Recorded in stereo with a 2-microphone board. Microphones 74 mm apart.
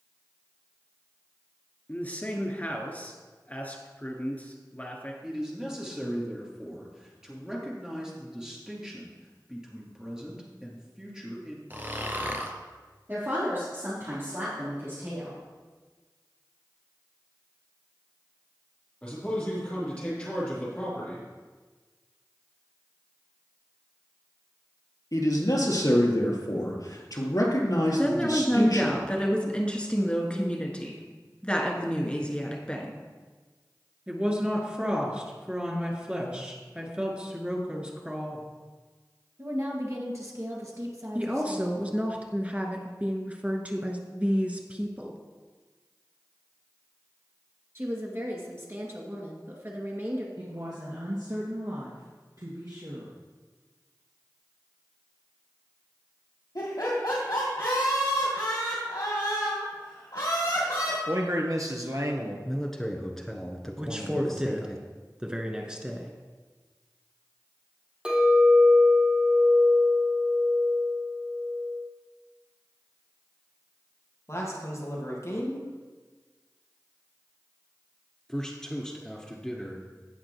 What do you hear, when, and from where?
1.9 s a man speaking: 20° left (ahead or behind), 1.4 m
5.2 s a man speaking: 5° right (ahead or behind), 2.5 m
11.7 s snoring: 30° right (ahead or behind), 0.9 m
13.1 s a woman speaking: 30° right (ahead or behind), 4 m
19.0 s a man speaking: 15° left (ahead or behind), 4 m
25.1 s a man speaking: 55° left (ahead or behind), 2 m
28.0 s a woman speaking: 15° left (ahead or behind), 1.4 m
34.1 s a woman speaking: 15° right (ahead or behind), 1.6 m
39.4 s a woman speaking: 45° right (ahead or behind), 1.9 m
41.1 s a woman speaking: 20° right (ahead or behind), 1.1 m
47.8 s a woman speaking: 35° right (ahead or behind), 2.0 m
50.4 s a woman speaking: 55° right (ahead or behind), 2.5 m
56.5 s laughter: 65° left (ahead or behind), 2.5 m
61.1 s a man speaking: 50° right (ahead or behind), 1.6 m
62.5 s a man speaking: 5° left (ahead or behind), 1.2 m
63.8 s a man speaking: 10° right (ahead or behind), 1.1 m
68.0 s a clink: 10° right (ahead or behind), 3 m
74.3 s a man speaking: 45° left (ahead or behind), 3 m
78.3 s a man speaking: 5° left (ahead or behind), 1.3 m